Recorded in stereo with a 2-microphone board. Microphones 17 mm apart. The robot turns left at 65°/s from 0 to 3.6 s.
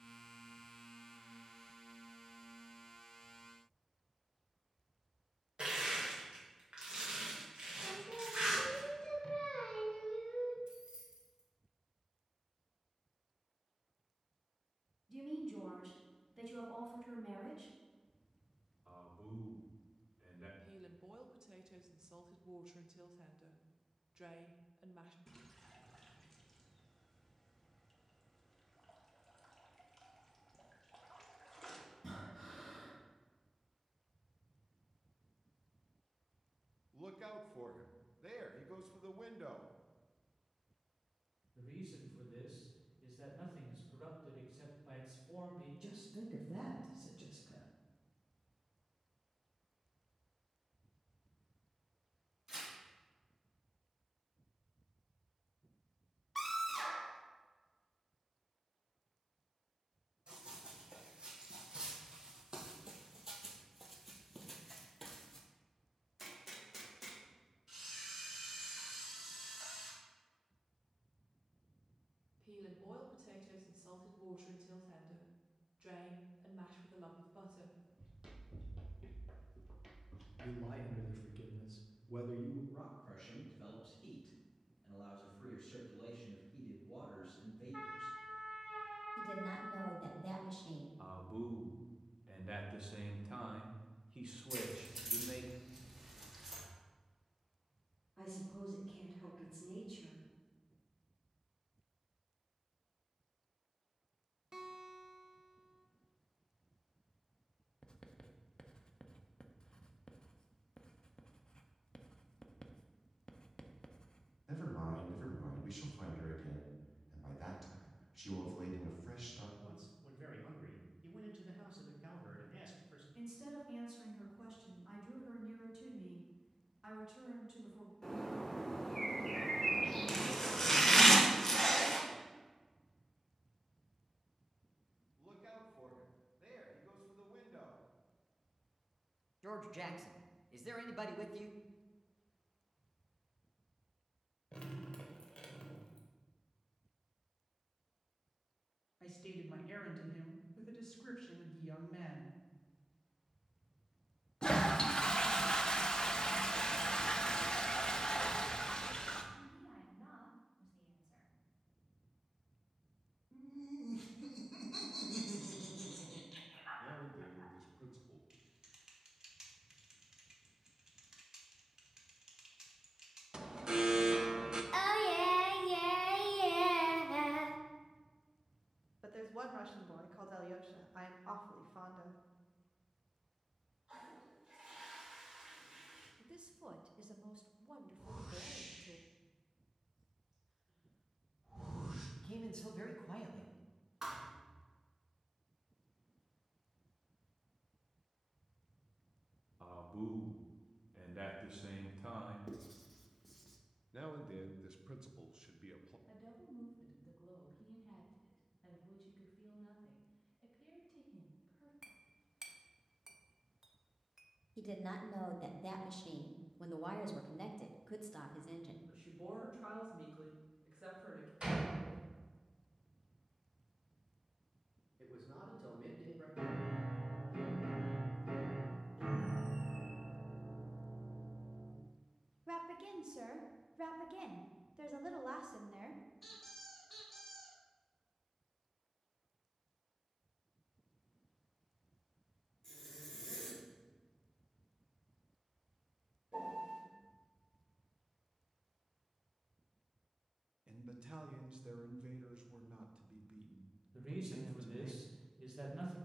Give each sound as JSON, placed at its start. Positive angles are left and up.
{"t": 5.6, "sound": "crushing", "side_deg": -65, "distance_m": 1.9}
{"t": 7.8, "sound": "singing", "side_deg": 50, "distance_m": 1.1}
{"t": 10.7, "sound": "keys jangling", "side_deg": -55, "distance_m": 1.1}
{"t": 15.1, "sound": "a woman speaking", "side_deg": -30, "distance_m": 2.5}
{"t": 18.9, "sound": "a man speaking", "side_deg": -65, "distance_m": 3.0}
{"t": 20.6, "sound": "a woman speaking", "side_deg": -35, "distance_m": 0.7}
{"t": 25.3, "sound": "a splash", "side_deg": 10, "distance_m": 1.0}
{"t": 32.0, "sound": "breathing", "side_deg": -15, "distance_m": 3.0}
{"t": 36.9, "sound": "a man speaking", "side_deg": -30, "distance_m": 0.7}
{"t": 41.5, "sound": "a man speaking", "side_deg": -40, "distance_m": 2.5}
{"t": 45.8, "sound": "a man speaking", "side_deg": -45, "distance_m": 1.0}
{"t": 52.5, "sound": "tearing paper", "side_deg": -20, "distance_m": 2.5}
{"t": 56.4, "sound": "a scream", "side_deg": -5, "distance_m": 1.0}
{"t": 60.3, "sound": "running footsteps", "side_deg": -60, "distance_m": 2.5}
{"t": 66.2, "sound": "a gunshot", "side_deg": -10, "distance_m": 1.3}
{"t": 67.7, "sound": "a camera shutter", "side_deg": -20, "distance_m": 3.0}
{"t": 72.4, "sound": "a woman speaking", "side_deg": -85, "distance_m": 1.7}
{"t": 78.0, "sound": "running footsteps", "side_deg": -55, "distance_m": 2.5}
{"t": 80.4, "sound": "a man speaking", "side_deg": 5, "distance_m": 1.1}
{"t": 82.7, "sound": "a man speaking", "side_deg": 10, "distance_m": 2.0}
{"t": 87.7, "sound": "a trumpet", "side_deg": -40, "distance_m": 2.5}
{"t": 89.2, "sound": "a woman speaking", "side_deg": 10, "distance_m": 1.5}
{"t": 91.0, "sound": "a man speaking", "side_deg": -50, "distance_m": 1.0}
{"t": 94.5, "sound": "keys jangling", "side_deg": -15, "distance_m": 1.6}
{"t": 98.2, "sound": "a woman speaking", "side_deg": -10, "distance_m": 3.0}
{"t": 104.5, "sound": "a guitar", "side_deg": -35, "distance_m": 0.8}
{"t": 107.8, "sound": "writing", "side_deg": 50, "distance_m": 0.5}
{"t": 114.5, "sound": "a man speaking", "side_deg": -15, "distance_m": 2.0}
{"t": 119.6, "sound": "a man speaking", "side_deg": -75, "distance_m": 1.7}
{"t": 123.2, "sound": "a woman speaking", "side_deg": -30, "distance_m": 2.0}
{"t": 128.0, "sound": "a bird", "side_deg": 20, "distance_m": 2.0}
{"t": 130.1, "sound": "chopping", "side_deg": 20, "distance_m": 1.7}
{"t": 135.2, "sound": "a man speaking", "side_deg": -70, "distance_m": 1.6}
{"t": 139.4, "sound": "a man speaking", "side_deg": -10, "distance_m": 0.7}
{"t": 144.5, "sound": "dripping", "side_deg": 60, "distance_m": 0.9}
{"t": 149.0, "sound": "a woman speaking", "side_deg": 20, "distance_m": 1.4}
{"t": 154.4, "sound": "a toilet flushing", "side_deg": 50, "distance_m": 0.6}
{"t": 159.3, "sound": "a woman speaking", "side_deg": -35, "distance_m": 2.5}
{"t": 163.3, "sound": "laughter", "side_deg": 10, "distance_m": 2.5}
{"t": 166.8, "sound": "a man speaking", "side_deg": -20, "distance_m": 1.6}
{"t": 168.3, "sound": "typing on a keyboard", "side_deg": -35, "distance_m": 1.0}
{"t": 173.3, "sound": "an alarm", "side_deg": -45, "distance_m": 0.6}
{"t": 174.7, "sound": "singing", "side_deg": 25, "distance_m": 0.6}
{"t": 179.0, "sound": "a woman speaking", "side_deg": -50, "distance_m": 0.9}
{"t": 183.9, "sound": "a toilet flushing", "side_deg": -65, "distance_m": 2.5}
{"t": 186.2, "sound": "a woman speaking", "side_deg": -80, "distance_m": 0.7}
{"t": 188.0, "sound": "a whoosh", "side_deg": -25, "distance_m": 1.7}
{"t": 192.2, "sound": "a man speaking", "side_deg": 60, "distance_m": 0.9}
{"t": 194.0, "sound": "a thud", "side_deg": -35, "distance_m": 1.8}
{"t": 199.6, "sound": "a man speaking", "side_deg": -50, "distance_m": 0.7}
{"t": 202.5, "sound": "writing", "side_deg": 5, "distance_m": 0.8}
{"t": 203.9, "sound": "a man speaking", "side_deg": -40, "distance_m": 0.6}
{"t": 206.1, "sound": "a woman speaking", "side_deg": 15, "distance_m": 1.6}
{"t": 211.8, "sound": "a clink", "side_deg": -30, "distance_m": 0.6}
{"t": 214.6, "sound": "a woman speaking", "side_deg": 20, "distance_m": 0.7}
{"t": 218.9, "sound": "a woman speaking", "side_deg": -80, "distance_m": 2.0}
{"t": 221.4, "sound": "a door slam", "side_deg": -75, "distance_m": 2.5}
{"t": 225.0, "sound": "a man speaking", "side_deg": -65, "distance_m": 1.5}
{"t": 226.4, "sound": "a piano", "side_deg": -70, "distance_m": 1.3}
{"t": 232.5, "sound": "a woman speaking", "side_deg": -50, "distance_m": 0.9}
{"t": 236.2, "sound": "a squeak", "side_deg": 0, "distance_m": 2.0}
{"t": 242.6, "sound": "a zipper", "side_deg": 15, "distance_m": 2.0}
{"t": 246.3, "sound": "a piano", "side_deg": -80, "distance_m": 2.5}
{"t": 250.7, "sound": "a man speaking", "side_deg": -65, "distance_m": 0.6}
{"t": 253.9, "sound": "a man speaking", "side_deg": -40, "distance_m": 1.4}